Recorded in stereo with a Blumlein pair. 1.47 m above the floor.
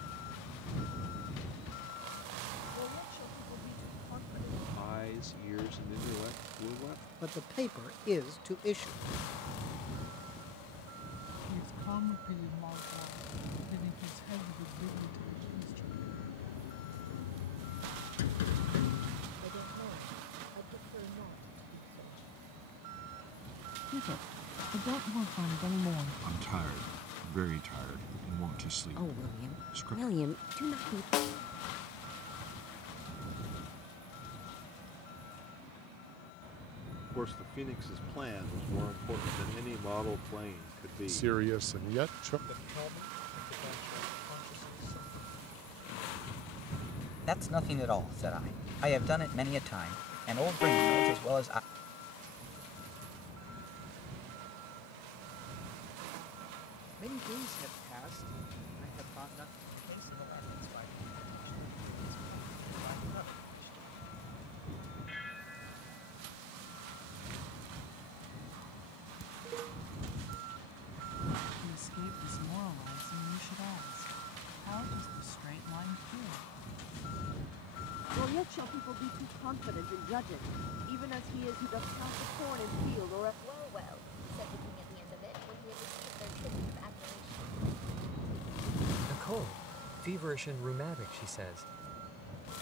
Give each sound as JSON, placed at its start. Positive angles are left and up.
{"t": 2.7, "sound": "a woman speaking", "azimuth_deg": 60}
{"t": 4.8, "sound": "a man speaking", "azimuth_deg": 45}
{"t": 7.2, "sound": "a man speaking", "azimuth_deg": 15}
{"t": 11.5, "sound": "a woman speaking", "azimuth_deg": 55}
{"t": 14.9, "sound": "a sliding door", "azimuth_deg": 55}
{"t": 19.4, "sound": "a woman speaking", "azimuth_deg": -65}
{"t": 23.9, "sound": "a woman speaking", "azimuth_deg": 10}
{"t": 26.2, "sound": "a man speaking", "azimuth_deg": -25}
{"t": 29.0, "sound": "a woman speaking", "azimuth_deg": 20}
{"t": 31.1, "sound": "a snare drum", "azimuth_deg": 40}
{"t": 37.1, "sound": "a man speaking", "azimuth_deg": 5}
{"t": 41.1, "sound": "a man speaking", "azimuth_deg": -40}
{"t": 42.5, "sound": "a man speaking", "azimuth_deg": 50}
{"t": 47.3, "sound": "a man speaking", "azimuth_deg": 15}
{"t": 50.6, "sound": "a car horn", "azimuth_deg": 40}
{"t": 57.0, "sound": "a man speaking", "azimuth_deg": 0}
{"t": 59.7, "sound": "a man speaking", "azimuth_deg": 70}
{"t": 65.1, "sound": "a bell", "azimuth_deg": 10}
{"t": 69.2, "sound": "dishes clattering", "azimuth_deg": -25}
{"t": 71.6, "sound": "a woman speaking", "azimuth_deg": 45}
{"t": 78.2, "sound": "a woman speaking", "azimuth_deg": 45}
{"t": 83.4, "sound": "a woman speaking", "azimuth_deg": 25}
{"t": 89.1, "sound": "a man speaking", "azimuth_deg": -5}